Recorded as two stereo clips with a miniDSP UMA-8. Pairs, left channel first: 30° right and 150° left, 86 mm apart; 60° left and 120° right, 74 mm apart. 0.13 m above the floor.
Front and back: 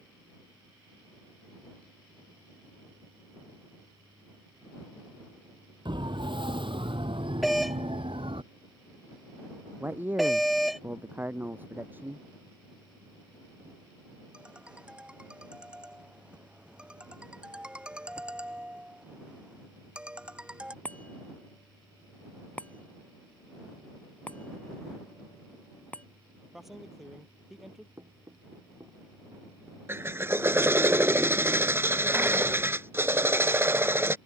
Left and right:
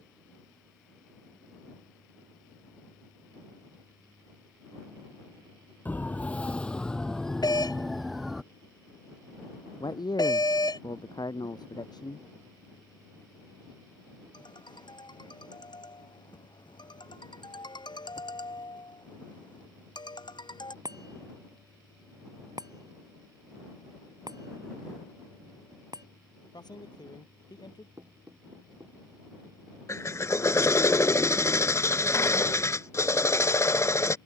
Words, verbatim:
What year will the Cardinals prediction? Crossing the clearing, he entered.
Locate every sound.
5.8 s a siren: 125° left; by 8.4 s 155° left
7.4 s a doorbell: 60° left
9.8 s a man speaking: 80° left
14.3 s a ringtone: 70° left
20.9 s a chime: 105° right
26.5 s a man speaking: 65° left
28.0 s knocking: 160° right
29.9 s a drill: 95° left